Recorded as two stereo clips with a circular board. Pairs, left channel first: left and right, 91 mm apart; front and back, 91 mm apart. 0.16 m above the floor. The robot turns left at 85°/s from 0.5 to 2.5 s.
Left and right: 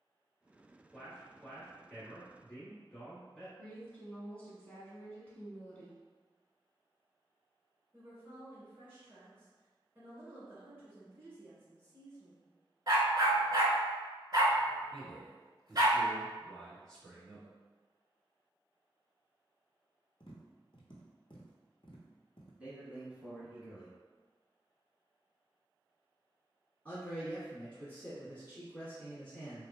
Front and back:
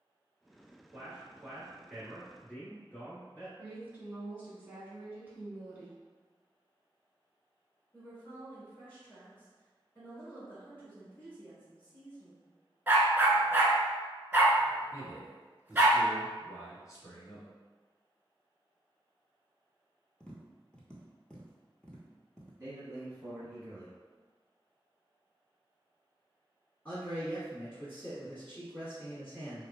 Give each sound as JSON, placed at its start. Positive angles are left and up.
{"t": 0.9, "sound": "a man speaking", "azimuth_deg": 160, "distance_m": 1.4}
{"t": 3.6, "sound": "a woman speaking", "azimuth_deg": 135, "distance_m": 1.1}
{"t": 7.9, "sound": "a woman speaking", "azimuth_deg": -50, "distance_m": 1.5}
{"t": 12.9, "sound": "a dog barking", "azimuth_deg": -115, "distance_m": 0.6}
{"t": 14.9, "sound": "a man speaking", "azimuth_deg": 10, "distance_m": 1.2}
{"t": 20.2, "sound": "tapping", "azimuth_deg": 80, "distance_m": 0.7}
{"t": 22.6, "sound": "a man speaking", "azimuth_deg": -160, "distance_m": 1.1}
{"t": 26.9, "sound": "a man speaking", "azimuth_deg": 35, "distance_m": 1.1}